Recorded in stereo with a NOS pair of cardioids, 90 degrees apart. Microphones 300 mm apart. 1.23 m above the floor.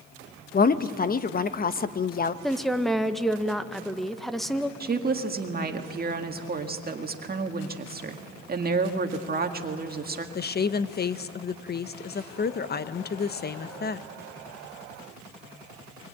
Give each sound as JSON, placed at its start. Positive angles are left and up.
{"t": 0.5, "sound": "a woman speaking", "azimuth_deg": 30, "distance_m": 1.1}
{"t": 2.4, "sound": "a woman speaking", "azimuth_deg": 0, "distance_m": 1.3}
{"t": 4.8, "sound": "a woman speaking", "azimuth_deg": -30, "distance_m": 1.9}
{"t": 10.3, "sound": "a woman speaking", "azimuth_deg": 35, "distance_m": 1.0}